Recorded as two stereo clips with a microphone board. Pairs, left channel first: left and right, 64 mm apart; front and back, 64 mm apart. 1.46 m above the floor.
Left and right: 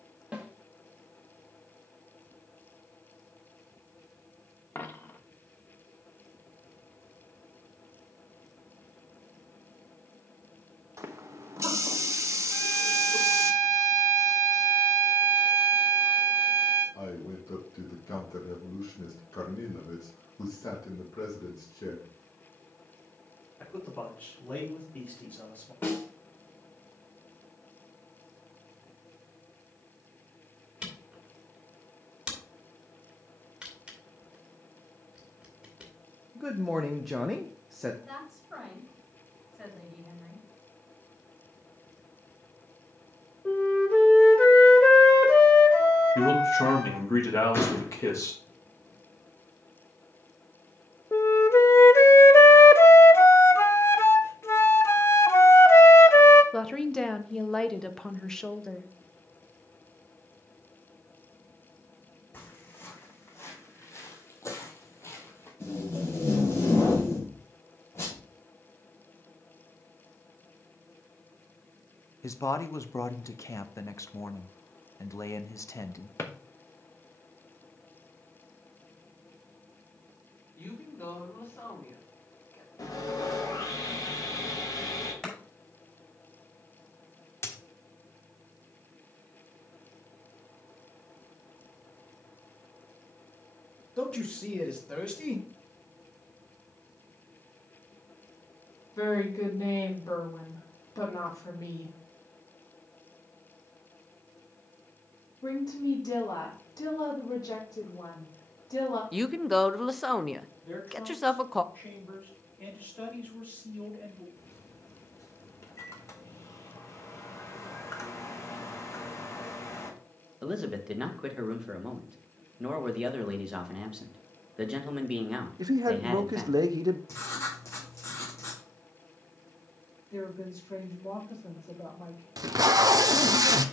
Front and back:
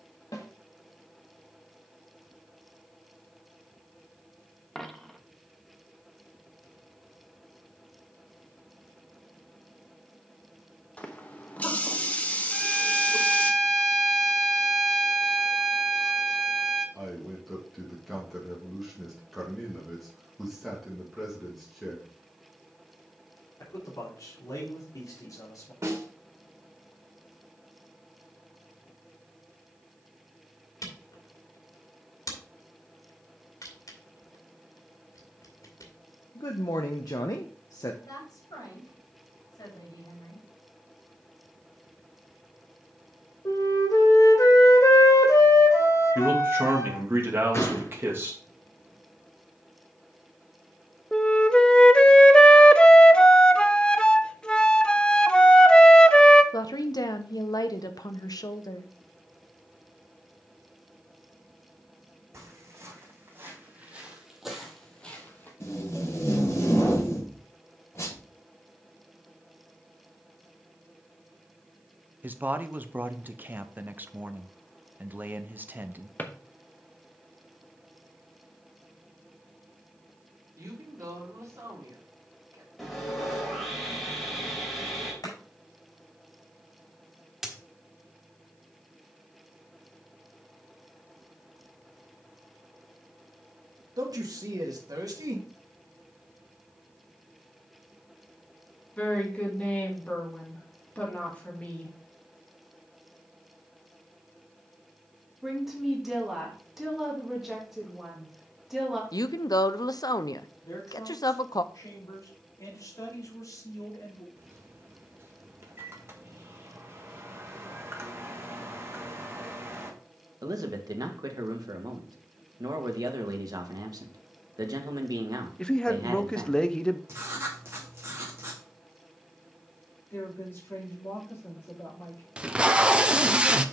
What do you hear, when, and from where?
0.3 s a snare drum: 15° right, 1.7 m
4.8 s a dropped coin: 85° left, 0.8 m
11.0 s a running tap: 65° right, 0.9 m
12.5 s a violin: 80° left, 1.8 m
16.9 s a man speaking: 85° left, 2 m
23.6 s a man speaking: 25° left, 3 m
25.8 s a snare drum: 145° left, 2.5 m
30.8 s a camera shutter: 15° right, 2.5 m
36.4 s a man speaking: straight ahead, 0.8 m
38.0 s a woman speaking: straight ahead, 4 m
43.5 s a flute: 20° left, 2.5 m
46.1 s a man speaking: 125° left, 2 m
47.5 s a gunshot: 40° left, 3 m
51.1 s a flute: 70° left, 0.6 m
56.5 s a woman speaking: 10° left, 0.8 m
62.3 s footsteps: 145° left, 3.5 m; by 65.5 s 50° left, 2 m
65.6 s tape being pulled: 45° left, 3.5 m
72.2 s a man speaking: 120° left, 0.7 m
76.2 s a drawer: 55° left, 0.9 m
80.6 s a woman speaking: 145° left, 3 m
82.8 s sawing: 85° left, 3 m
85.2 s chopping: 5° left, 4.5 m
87.4 s a dropped coin: 100° left, 1.3 m
94.0 s a man speaking: 165° left, 1.8 m
99.0 s a woman speaking: 65° left, 3 m
105.4 s a woman speaking: 95° left, 2.5 m
109.1 s a woman speaking: straight ahead, 0.5 m
110.6 s a man speaking: 30° left, 3.5 m
114.4 s a microwave: 130° left, 1.3 m
120.4 s a man speaking: 165° right, 1.4 m
125.6 s a man speaking: 80° right, 0.7 m
127.1 s writing: 130° left, 2 m
130.1 s a woman speaking: 50° left, 3.5 m
132.4 s tape being pulled: 105° right, 0.6 m